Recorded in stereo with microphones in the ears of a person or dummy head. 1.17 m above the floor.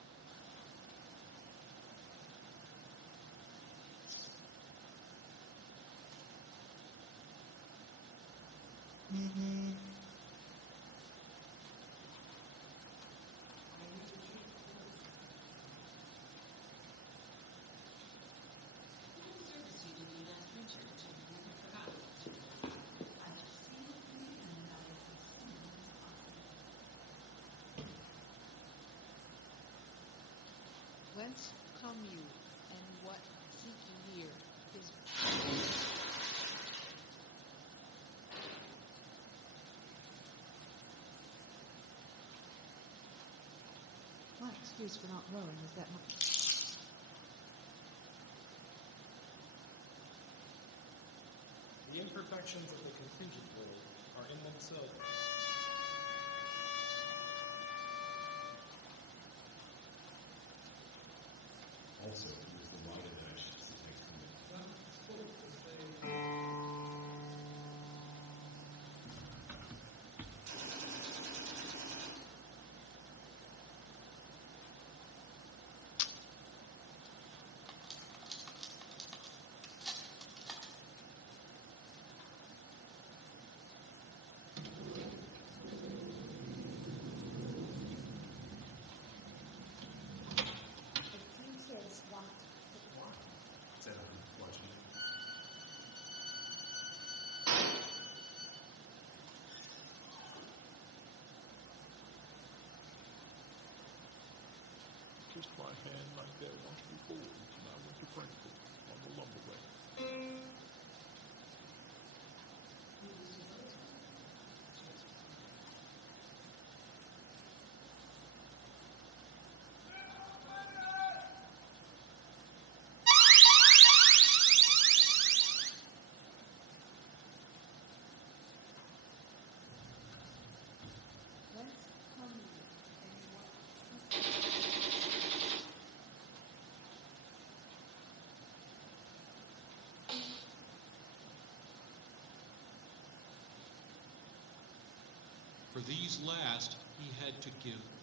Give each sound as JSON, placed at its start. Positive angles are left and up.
{"t": 4.0, "sound": "a hiss", "side_deg": 45, "distance_m": 9.0}
{"t": 9.1, "sound": "a phone buzzing", "side_deg": -35, "distance_m": 0.7}
{"t": 13.7, "sound": "a woman speaking", "side_deg": 50, "distance_m": 9.0}
{"t": 19.1, "sound": "a woman speaking", "side_deg": 60, "distance_m": 8.0}
{"t": 21.9, "sound": "running footsteps", "side_deg": 20, "distance_m": 2.0}
{"t": 23.2, "sound": "a woman speaking", "side_deg": 50, "distance_m": 8.0}
{"t": 27.8, "sound": "a thud", "side_deg": -40, "distance_m": 1.6}
{"t": 31.1, "sound": "a woman speaking", "side_deg": 25, "distance_m": 0.5}
{"t": 35.1, "sound": "a splash", "side_deg": 30, "distance_m": 5.5}
{"t": 38.3, "sound": "a gunshot", "side_deg": 60, "distance_m": 6.5}
{"t": 44.4, "sound": "a woman speaking", "side_deg": -20, "distance_m": 0.6}
{"t": 46.1, "sound": "crumpling", "side_deg": 45, "distance_m": 1.9}
{"t": 51.9, "sound": "a man speaking", "side_deg": 70, "distance_m": 1.3}
{"t": 55.0, "sound": "a trumpet", "side_deg": 70, "distance_m": 0.7}
{"t": 62.0, "sound": "a man speaking", "side_deg": 60, "distance_m": 2.0}
{"t": 64.4, "sound": "a woman speaking", "side_deg": -35, "distance_m": 4.0}
{"t": 66.0, "sound": "a guitar", "side_deg": 85, "distance_m": 5.0}
{"t": 69.0, "sound": "cutlery clinking", "side_deg": -5, "distance_m": 0.8}
{"t": 70.5, "sound": "a gunshot", "side_deg": -60, "distance_m": 4.0}
{"t": 76.0, "sound": "a camera shutter", "side_deg": 55, "distance_m": 0.6}
{"t": 77.7, "sound": "cutlery clinking", "side_deg": 0, "distance_m": 1.9}
{"t": 84.6, "sound": "a sliding door", "side_deg": -70, "distance_m": 1.4}
{"t": 91.1, "sound": "a woman speaking", "side_deg": 15, "distance_m": 1.5}
{"t": 92.9, "sound": "a man speaking", "side_deg": 75, "distance_m": 2.5}
{"t": 94.9, "sound": "a violin", "side_deg": 45, "distance_m": 4.0}
{"t": 97.5, "sound": "a gunshot", "side_deg": -80, "distance_m": 2.0}
{"t": 99.5, "sound": "a cupboard door", "side_deg": 35, "distance_m": 7.5}
{"t": 105.2, "sound": "a man speaking", "side_deg": -25, "distance_m": 0.8}
{"t": 110.0, "sound": "a piano", "side_deg": 70, "distance_m": 3.5}
{"t": 113.0, "sound": "a woman speaking", "side_deg": 60, "distance_m": 6.5}
{"t": 119.9, "sound": "a shout", "side_deg": 45, "distance_m": 8.0}
{"t": 123.1, "sound": "an alarm", "side_deg": -70, "distance_m": 1.1}
{"t": 129.7, "sound": "cutlery clinking", "side_deg": 75, "distance_m": 3.5}
{"t": 131.5, "sound": "a woman speaking", "side_deg": -15, "distance_m": 1.6}
{"t": 134.1, "sound": "a gunshot", "side_deg": -40, "distance_m": 0.9}
{"t": 140.1, "sound": "a snare drum", "side_deg": -30, "distance_m": 1.2}
{"t": 145.7, "sound": "a man speaking", "side_deg": -70, "distance_m": 1.0}